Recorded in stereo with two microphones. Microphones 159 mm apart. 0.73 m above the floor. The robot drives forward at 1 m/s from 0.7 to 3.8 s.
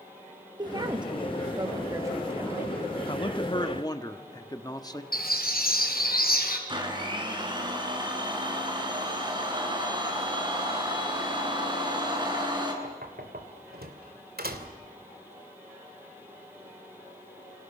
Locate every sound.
0.6 s a woman speaking: 25° right (ahead or behind), 1.1 m; by 2.8 s 15° right (ahead or behind), 2.0 m
3.1 s a man speaking: 35° left (ahead or behind), 1.1 m; by 5.0 s 25° left (ahead or behind), 1.5 m
5.1 s a bird: 70° left (ahead or behind), 4.5 m
6.7 s a blender: 30° right (ahead or behind), 5.5 m
12.8 s knocking: 75° right (ahead or behind), 2.5 m